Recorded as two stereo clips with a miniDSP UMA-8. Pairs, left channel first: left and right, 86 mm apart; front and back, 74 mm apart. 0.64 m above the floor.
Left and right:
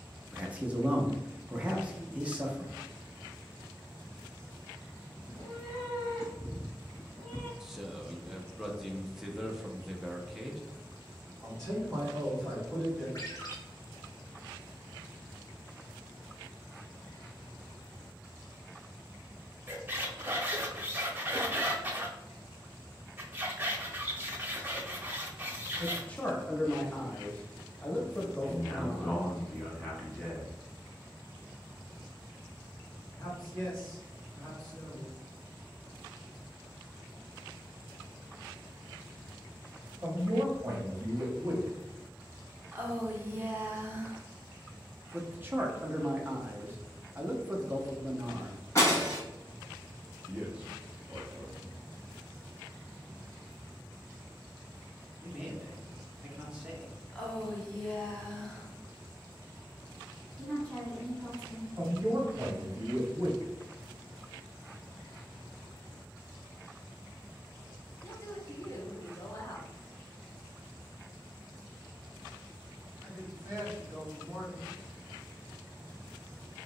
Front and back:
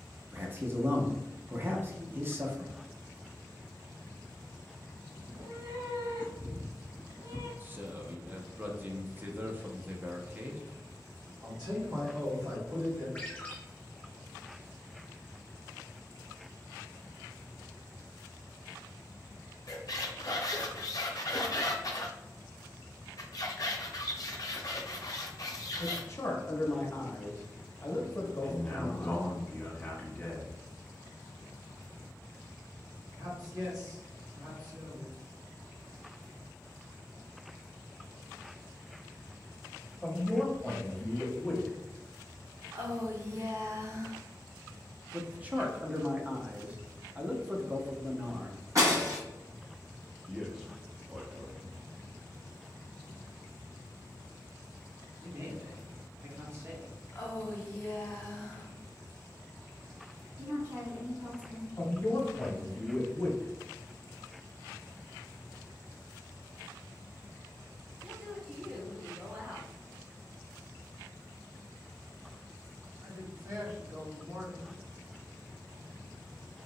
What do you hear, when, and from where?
0.3 s a man speaking: 155° right, 0.6 m
5.2 s a cat meowing: 175° right, 1.8 m
7.6 s a man speaking: 170° right, 0.5 m
11.4 s a man speaking: 175° left, 1.9 m
13.2 s a ringtone: 65° left, 0.8 m
19.7 s a squeak: 25° right, 0.6 m
25.8 s a man speaking: 25° left, 0.8 m
28.4 s a man speaking: 15° left, 1.2 m
33.1 s a man speaking: 160° left, 1.6 m
40.0 s a man speaking: 75° right, 0.9 m
42.7 s a woman speaking: 145° right, 0.8 m
45.1 s a man speaking: 130° right, 0.6 m
48.8 s breaking glass: 145° left, 1.4 m
50.3 s a man speaking: 120° right, 0.6 m
55.2 s a man speaking: 165° right, 0.9 m
57.1 s a woman speaking: 25° left, 1.2 m
60.4 s a woman speaking: 175° left, 1.9 m
61.8 s a man speaking: 45° right, 0.9 m
68.0 s a woman speaking: 120° left, 0.8 m
73.0 s a woman speaking: 145° right, 1.7 m